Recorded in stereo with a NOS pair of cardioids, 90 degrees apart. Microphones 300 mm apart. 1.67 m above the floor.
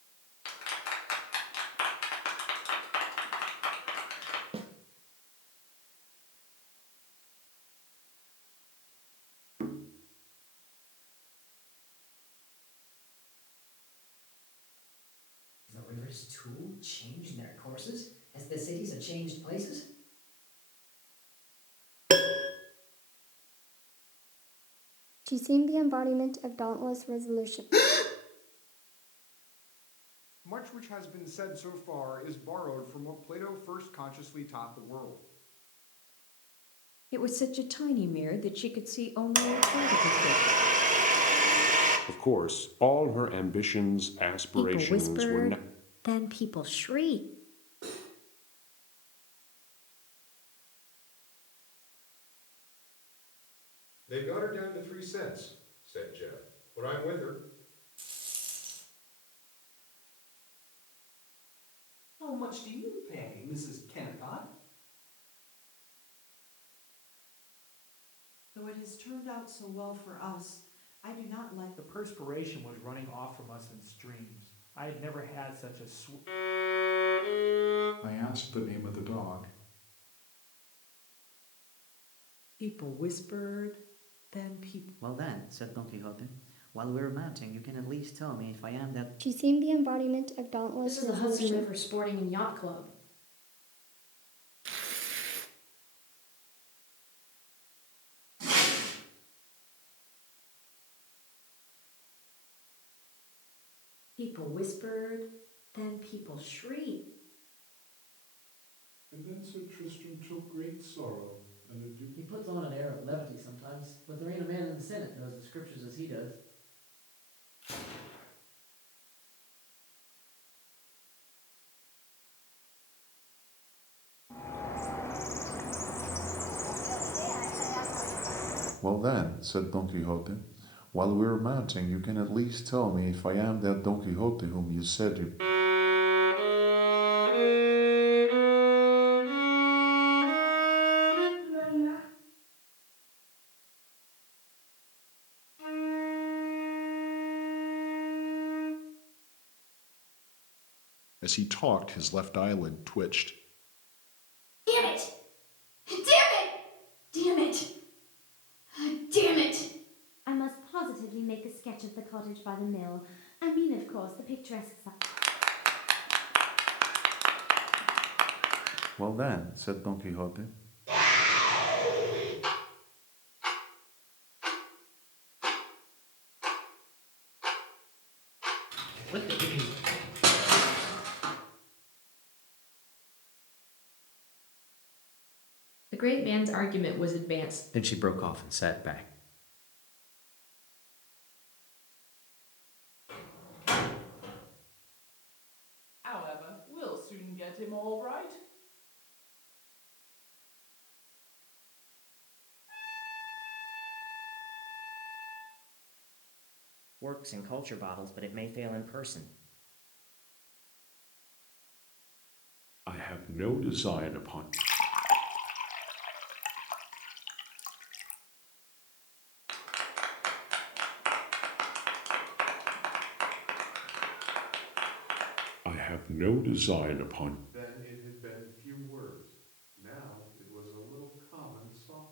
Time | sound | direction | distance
0.5 | a clap | 65° left | 2.5 m
4.5 | a snare drum | 20° right | 1.0 m
9.6 | knocking | 25° right | 1.1 m
15.7 | a man speaking | 50° left | 3.5 m
22.1 | a piano | 25° right | 0.9 m
25.3 | a woman speaking | 10° right | 0.5 m
27.7 | a gasp | 35° left | 0.6 m
30.4 | a man speaking | 70° left | 1.2 m
37.1 | a woman speaking | 60° left | 0.9 m
39.4 | a blender | 25° right | 0.9 m
42.1 | a man speaking | 20° left | 0.6 m
44.6 | a woman speaking | 50° left | 0.6 m
47.8 | cutlery clinking | 70° right | 4.5 m
54.1 | a man speaking | 40° left | 4 m
58.0 | a rattle | 15° right | 1.3 m
62.2 | a man speaking | 35° left | 3.5 m
68.5 | a woman speaking | 55° left | 3 m
71.8 | a man speaking | 10° left | 1.9 m
76.3 | a violin | 45° left | 1.0 m
78.0 | a man speaking | 55° left | 1.9 m
82.6 | a woman speaking | 30° left | 1.2 m
85.0 | a man speaking | 50° right | 1.0 m
89.2 | a woman speaking | 25° right | 0.5 m
90.8 | a woman speaking | 30° left | 1.8 m
94.7 | tearing paper | 40° right | 0.7 m
98.4 | a whoosh | 55° right | 4.5 m
104.2 | a woman speaking | 35° left | 2.5 m
109.1 | a man speaking | 60° right | 3.5 m
112.2 | a man speaking | 45° right | 1.8 m
117.6 | a gunshot | 20° left | 2 m
124.3 | a bird | 10° left | 0.8 m
128.8 | a man speaking | 15° right | 0.9 m
135.4 | a violin | 60° right | 0.9 m
141.4 | a child speaking | 65° right | 4 m
145.6 | a flute | 65° left | 1.3 m
151.2 | a man speaking | 60° left | 0.6 m
154.7 | a shout | 45° left | 3.5 m
160.3 | a woman speaking | 65° left | 0.9 m
165.0 | a clap | 60° right | 0.9 m
169.0 | a man speaking | 5° right | 0.8 m
170.9 | a scream | 55° right | 4 m
172.4 | ticking | 5° left | 2 m
178.7 | typing on a keyboard | 60° right | 4 m
180.2 | crushing | 55° right | 1.6 m
185.9 | a woman speaking | 45° left | 1.1 m
187.7 | a man speaking | 50° left | 0.8 m
193.1 | a door slam | 60° left | 3 m
196.0 | a woman speaking | 25° left | 2 m
202.7 | a trumpet | 35° left | 3.5 m
207.0 | a man speaking | 30° right | 0.9 m
212.9 | a man speaking | straight ahead | 1.3 m
214.5 | a splash | 25° left | 0.5 m
219.5 | a clap | 60° right | 1.6 m
225.7 | a man speaking | 30° right | 0.8 m
227.5 | a man speaking | 70° right | 4.5 m